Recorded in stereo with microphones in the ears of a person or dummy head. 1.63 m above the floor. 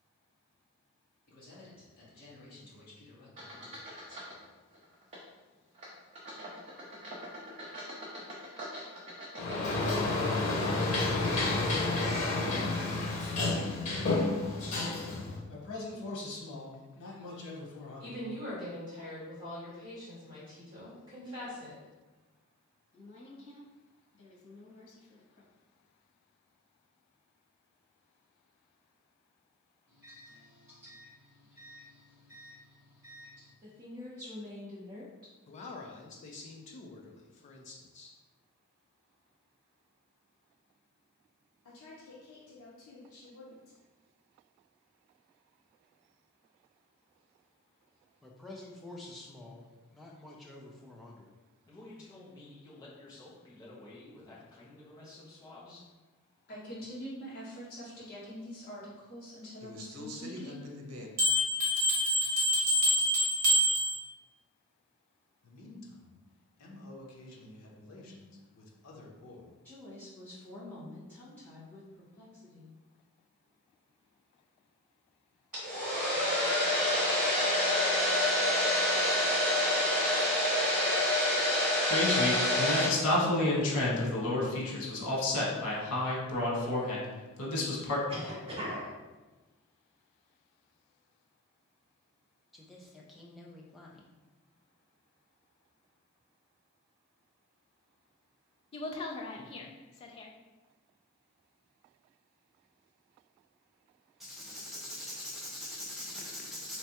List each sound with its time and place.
1.3 s a man speaking: 45° left (ahead or behind), 1.5 m
3.4 s a squeak: 20° right (ahead or behind), 0.5 m
9.4 s a sliding door: 45° left (ahead or behind), 0.8 m
15.5 s a man speaking: 75° left (ahead or behind), 1.3 m
18.0 s a woman speaking: 20° right (ahead or behind), 1.9 m
22.9 s a woman speaking: 80° left, 1.5 m
29.9 s a microwave: 10° right (ahead or behind), 1.3 m
33.6 s a woman speaking: 20° right (ahead or behind), 0.5 m
35.5 s a man speaking: 40° left (ahead or behind), 0.6 m
41.6 s a woman speaking: 80° left, 0.8 m
48.2 s a man speaking: 5° left (ahead or behind), 0.5 m
51.7 s a man speaking: 25° left (ahead or behind), 0.9 m
56.5 s a woman speaking: 50° left (ahead or behind), 1.7 m
59.6 s a man speaking: 75° right (ahead or behind), 0.7 m
61.2 s a bell: 45° right (ahead or behind), 1.2 m
65.4 s a man speaking: 80° left, 1.0 m
69.7 s a woman speaking: 10° left (ahead or behind), 1.5 m
75.5 s a hair dryer: 40° right (ahead or behind), 0.9 m
81.9 s a man speaking: 85° left, 1.3 m
88.1 s a cough: 25° right (ahead or behind), 1.0 m
92.5 s a woman speaking: 5° left (ahead or behind), 0.5 m
98.7 s a woman speaking: 30° left (ahead or behind), 0.5 m
104.2 s writing: centre (ahead or behind), 0.5 m